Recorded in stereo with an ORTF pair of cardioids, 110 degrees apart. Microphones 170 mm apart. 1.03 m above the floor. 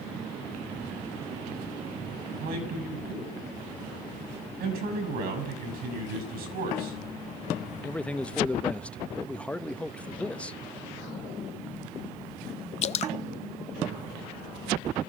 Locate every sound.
2.3 s a man speaking: 70° right, 7 m
7.8 s a man speaking: 5° left, 0.9 m
12.8 s dripping: 45° left, 0.6 m